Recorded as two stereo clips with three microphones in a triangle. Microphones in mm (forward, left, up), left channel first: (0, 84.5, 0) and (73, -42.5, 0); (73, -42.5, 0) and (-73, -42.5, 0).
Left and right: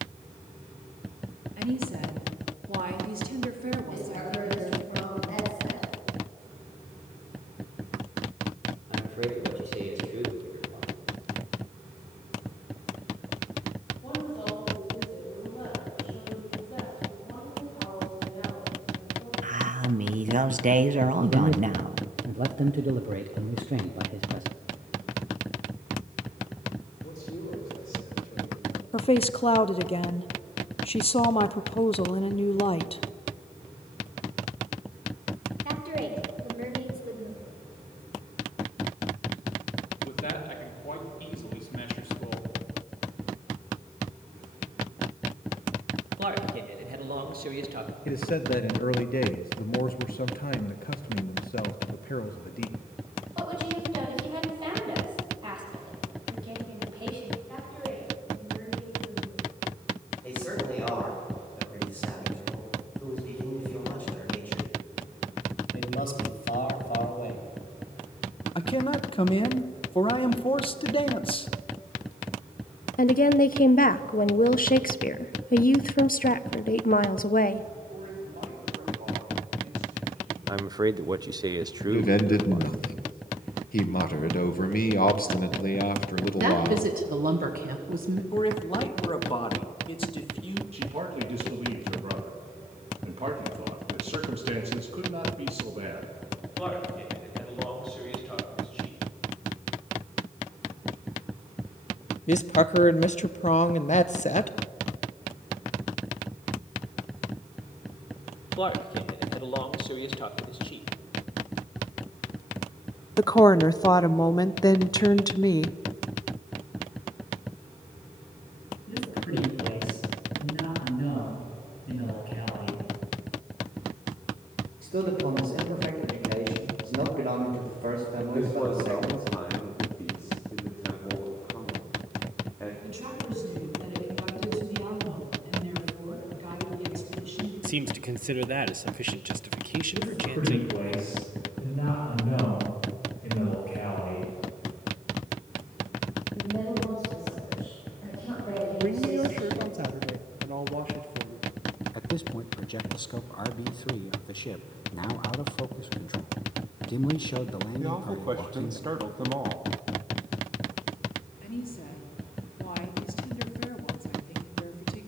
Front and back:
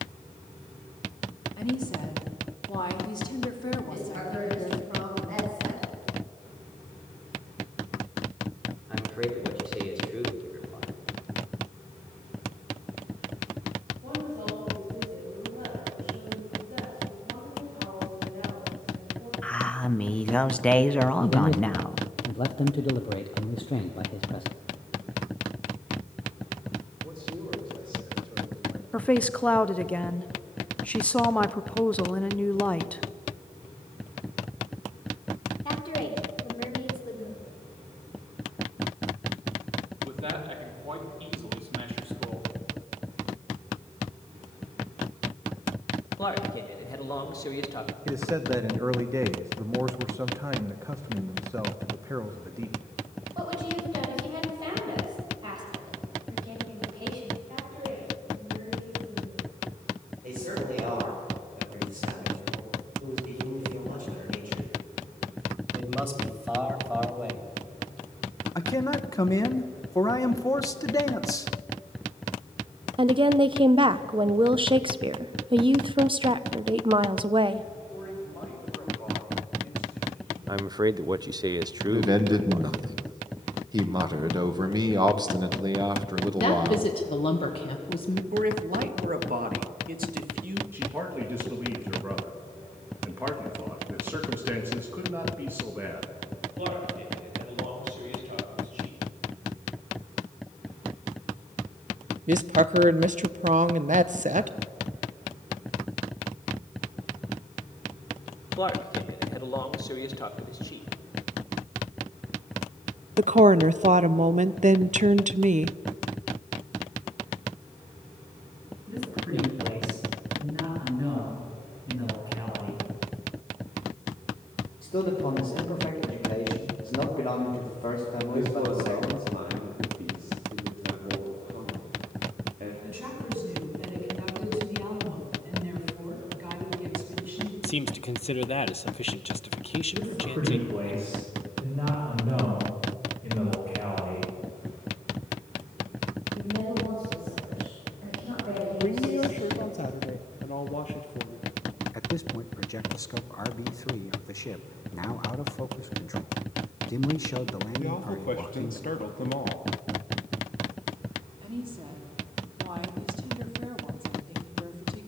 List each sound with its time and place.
1.6 s a woman speaking: 60° right, 3 m
3.9 s a woman speaking: 150° left, 10 m
8.9 s a man speaking: 95° right, 3 m
14.0 s a woman speaking: 170° left, 6.5 m
19.4 s a man speaking: 80° right, 0.9 m
21.2 s a man speaking: 50° right, 0.9 m
27.0 s a man speaking: 125° left, 4 m
28.9 s a woman speaking: 80° left, 0.6 m
35.6 s a woman speaking: 55° right, 3 m
40.0 s a man speaking: 135° left, 3.5 m
46.2 s a man speaking: 65° right, 2.5 m
48.0 s a man speaking: 110° left, 0.8 m
53.4 s a woman speaking: 120° right, 8.5 m
57.5 s a woman speaking: 155° right, 6 m
60.2 s a man speaking: 160° right, 7.5 m
65.7 s a man speaking: 105° left, 3.5 m
68.5 s a man speaking: 65° left, 0.9 m
73.0 s a woman speaking: 130° left, 0.7 m
77.9 s a man speaking: 80° right, 6.5 m
80.5 s a man speaking: 120° right, 0.5 m
81.8 s a man speaking: 120° left, 1.4 m
86.4 s a woman speaking: 50° right, 1.6 m
88.3 s a man speaking: 170° left, 2.0 m
90.7 s a man speaking: 105° right, 2.5 m
96.6 s a man speaking: 155° right, 7.5 m
102.3 s a woman speaking: 155° left, 0.7 m
108.6 s a man speaking: 65° left, 1.6 m
113.2 s a woman speaking: 175° left, 0.6 m
118.9 s a man speaking: 120° left, 10 m
124.8 s a man speaking: 55° right, 3 m
128.3 s a man speaking: 170° right, 3 m
132.8 s a woman speaking: 105° right, 9 m
137.6 s a man speaking: 45° right, 0.7 m
139.9 s a man speaking: 135° left, 4.5 m
146.3 s a woman speaking: 170° right, 6 m
148.8 s a woman speaking: 40° right, 1.0 m
151.9 s a man speaking: 65° left, 0.9 m
157.8 s a man speaking: straight ahead, 1.4 m
161.4 s a woman speaking: 125° left, 2.5 m